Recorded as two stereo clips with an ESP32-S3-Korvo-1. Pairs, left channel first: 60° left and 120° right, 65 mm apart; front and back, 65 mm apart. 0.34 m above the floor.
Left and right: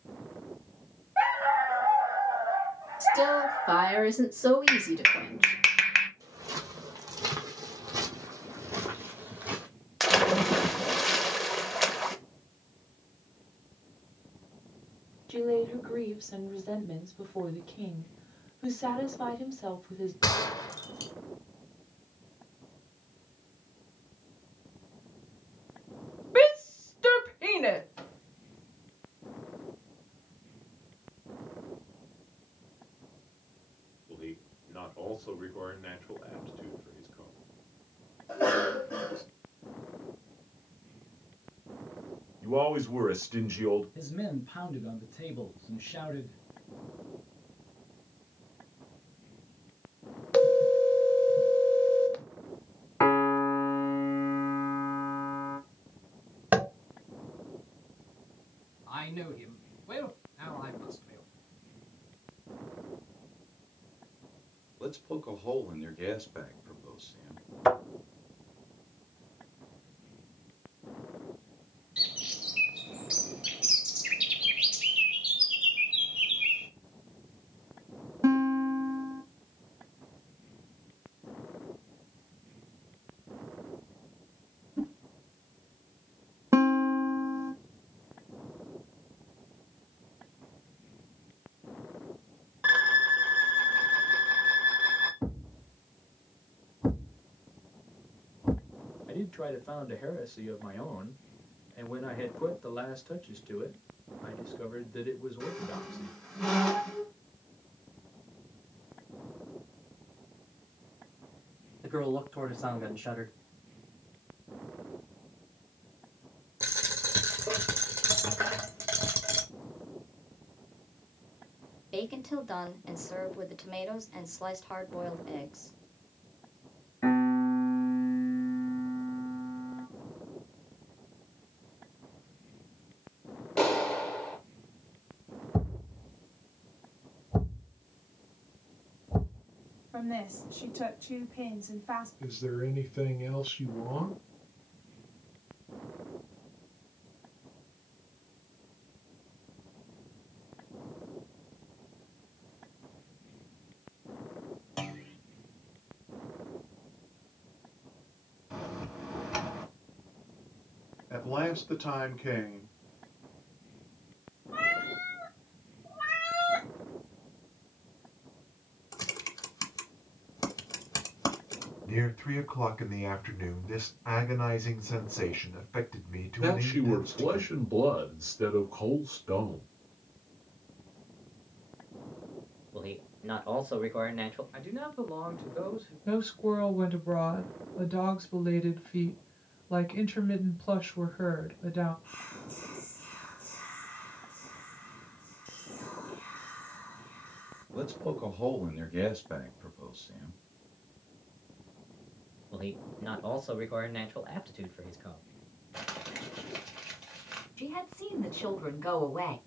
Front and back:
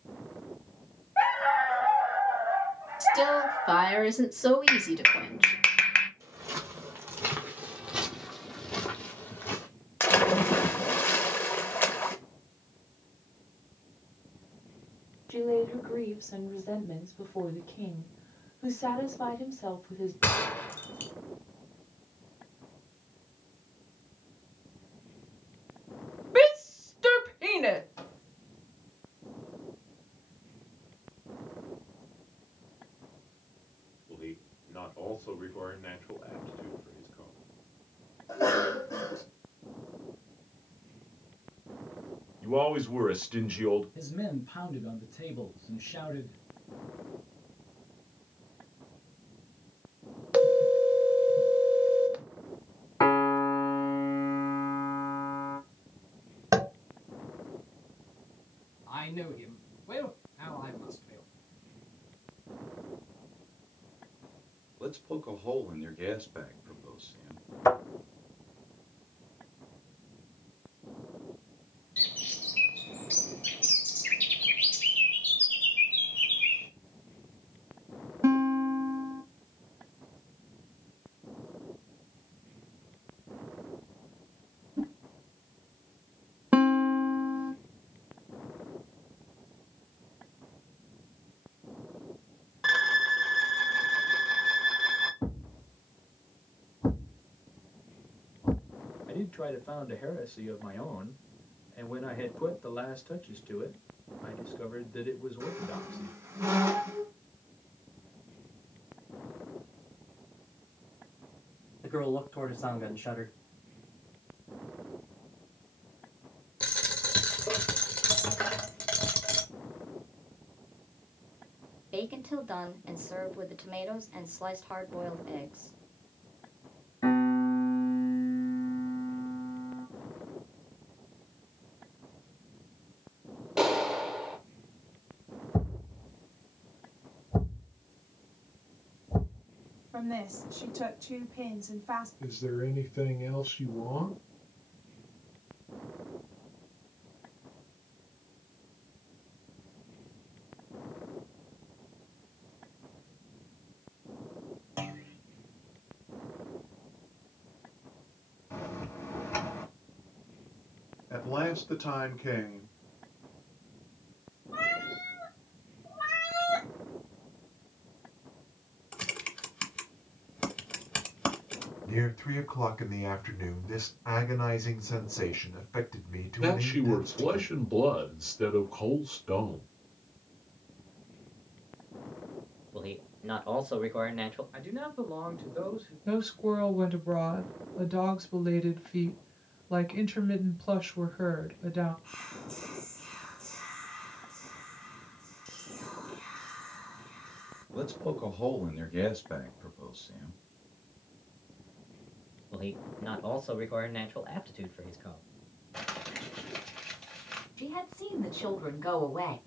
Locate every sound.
1.2 s a dog barking: 55° right, 0.6 m; by 4.0 s 150° right, 1.6 m
3.0 s a woman speaking: 105° right, 0.9 m
4.7 s a clap: 20° right, 0.6 m
6.2 s footsteps: 145° right, 1.3 m; by 9.7 s 50° right, 1.0 m
10.0 s a splash: 25° right, 0.6 m
15.3 s a woman speaking: 25° right, 2.5 m
20.2 s a gunshot: 55° left, 0.6 m
26.4 s a shout: 105° left, 1.2 m
28.0 s a microwave: 10° right, 1.7 m
34.1 s a man speaking: 30° right, 2.0 m
38.3 s a cough: straight ahead, 1.8 m
42.4 s a man speaking: 125° right, 1.1 m
44.0 s a man speaking: 10° left, 2.5 m
50.3 s a phone ringing: 125° left, 0.6 m
53.0 s a piano: 15° left, 0.9 m
56.5 s tapping: straight behind, 0.6 m
58.9 s a man speaking: 15° right, 2.5 m
64.8 s a man speaking: 165° left, 1.1 m
67.7 s a thud: 30° right, 1.8 m
72.0 s a bird: 50° right, 1.0 m
78.2 s a guitar: 150° right, 0.7 m
84.8 s a whoosh: straight behind, 0.8 m
86.5 s a guitar: 125° right, 0.6 m
92.6 s a violin: 105° right, 0.6 m
95.2 s a thud: 30° right, 1.3 m
99.1 s a man speaking: straight ahead, 0.9 m
105.4 s a squeak: 145° left, 1.5 m
111.8 s a man speaking: 30° right, 2 m
116.6 s a dropped coin: 70° right, 1.0 m
121.9 s a woman speaking: 160° left, 0.9 m
127.0 s a piano: 10° left, 2 m
133.6 s a clap: 120° left, 1.0 m
135.5 s a thud: 25° right, 2 m
139.9 s a woman speaking: 165° right, 1.8 m
142.2 s a man speaking: 15° right, 2.5 m
154.8 s a clunk: 145° left, 0.6 m
158.5 s a bell: 35° right, 2.5 m
161.1 s a man speaking: 5° right, 1.9 m
164.5 s a cat meowing: straight ahead, 1.8 m
168.9 s typing on a keyboard: 70° left, 0.6 m
171.9 s a man speaking: 5° left, 2 m
176.4 s a man speaking: 105° right, 1.2 m
182.7 s a man speaking: 140° right, 0.9 m
184.5 s a man speaking: 165° right, 1.2 m
186.1 s a woman speaking: 110° left, 1.2 m
192.0 s whispering: 60° left, 0.9 m
197.8 s a man speaking: 65° right, 1.0 m
202.5 s a man speaking: 45° right, 1.1 m
205.7 s crumpling: 65° right, 1.2 m
207.6 s a woman speaking: 5° left, 2 m